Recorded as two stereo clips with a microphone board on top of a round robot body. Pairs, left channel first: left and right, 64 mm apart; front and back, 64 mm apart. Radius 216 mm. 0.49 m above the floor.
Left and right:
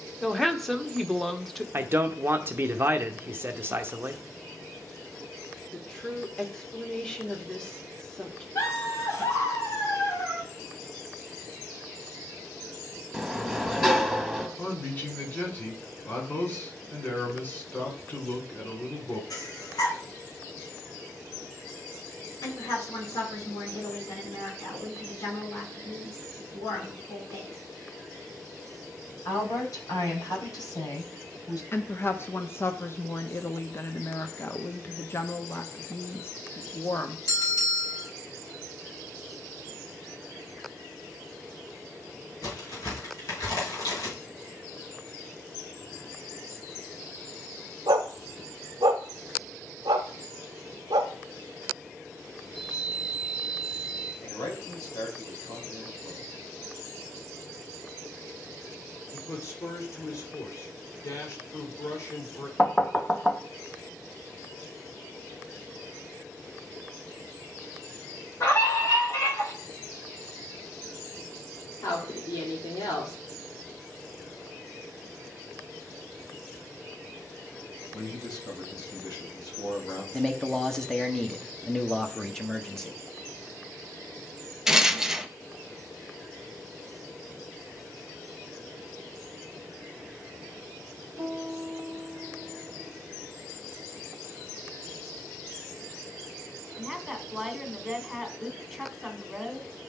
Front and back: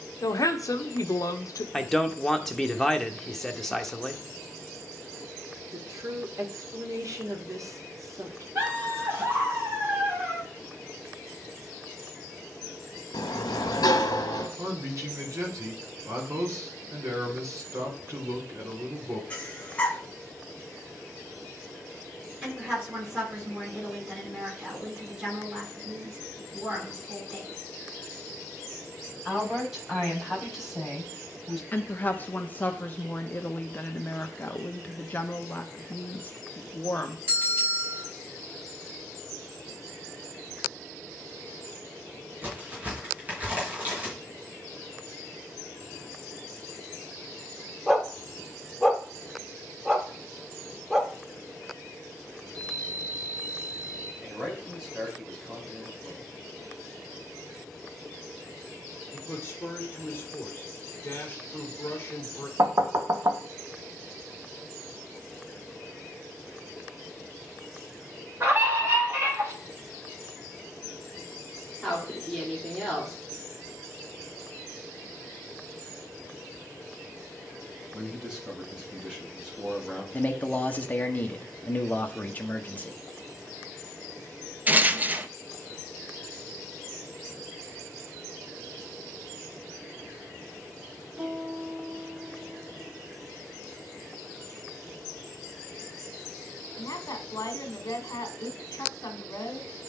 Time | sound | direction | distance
0.2 | a woman speaking | 5° left | 1.2 m
1.7 | a man speaking | 80° right | 1.1 m
5.7 | a woman speaking | 165° left | 2 m
8.6 | laughter | 125° left | 4.5 m
13.1 | a sliding door | straight ahead | 1.7 m
14.6 | a man speaking | 150° left | 3.5 m
19.3 | breathing | 70° left | 1.2 m
22.4 | a woman speaking | 110° left | 6 m
29.2 | a woman speaking | 100° left | 5 m
31.7 | a woman speaking | 55° left | 0.9 m
37.3 | a bell | 120° left | 4.5 m
42.4 | a crack | 115° left | 3.5 m
47.9 | a dog barking | 95° right | 0.7 m
52.5 | a chime | 90° left | 3 m
54.2 | a man speaking | 105° left | 4.5 m
59.1 | a man speaking | 65° left | 2 m
62.6 | knocking | 160° left | 0.9 m
68.4 | a scream | 125° left | 3.5 m
71.8 | a woman speaking | 90° left | 2.5 m
77.9 | a man speaking | 100° left | 4 m
80.1 | a man speaking | 20° left | 1.4 m
84.7 | a rattle | 160° right | 0.9 m
91.2 | a piano | 110° left | 5 m
96.8 | a woman speaking | straight ahead | 2.0 m